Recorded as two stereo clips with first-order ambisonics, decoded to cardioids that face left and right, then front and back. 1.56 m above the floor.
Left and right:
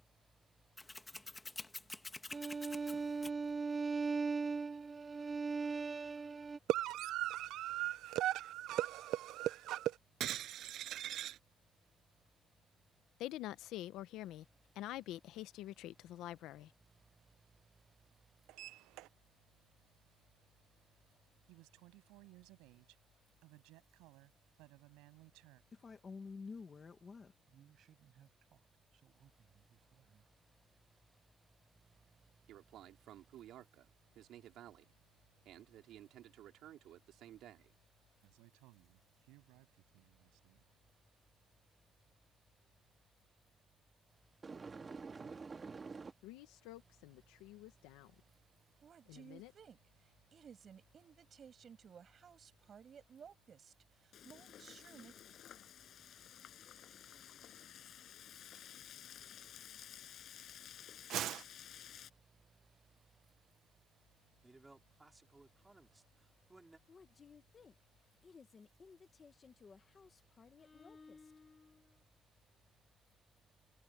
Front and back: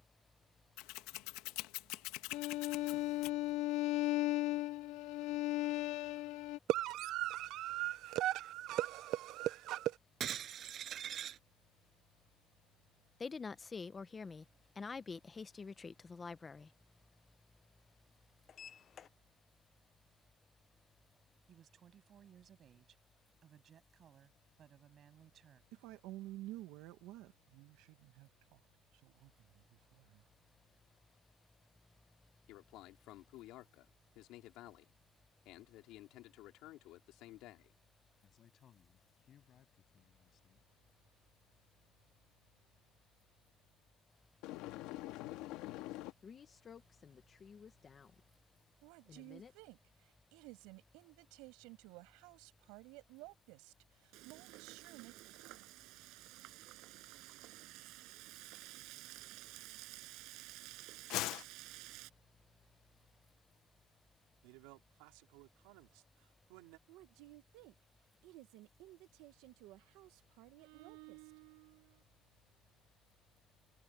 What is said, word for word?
They did not see or hear me, and I beat a hasty retreat to the library. He was twenty-four years of age, of a jet color, but of a manly turn. If I only knew where it was. You shouldn't have talked so openly before him. He replied from Puiarca, his native valley, and that he intended to return to it the same day. As I tell you, he arrived with me last night. Three strokes and the tree was down. What do you think? It is an invitation to a house party at Locust. Lord Sherman... They developed classical economists who... What do you think? It is an invitation to a house party at Locust.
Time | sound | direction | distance
0.8 | scissors | 10° left | ?
2.3 | a violin | 15° right | ?
6.7 | a scream | 140° right | ?
10.2 | breaking glass | 135° right | ?
13.2 | a woman speaking | 75° left | ?
18.5 | a sliding door | 60° right | ?
21.5 | a woman speaking | 120° right | ?
25.7 | a woman speaking | 160° left | ?
27.5 | a man speaking | 150° right | ?
32.5 | a man speaking | 40° right | ?
38.2 | a man speaking | 60° right | ?
44.4 | boiling | 15° right | ?
46.2 | a woman speaking | 70° left | ?
48.8 | a woman speaking | 160° right | ?
54.1 | frying | 145° left | ?
61.1 | a whoosh | 40° right | ?
64.4 | a man speaking | 175° right | ?
66.9 | a woman speaking | 160° left | ?
70.6 | a violin | 165° left | ?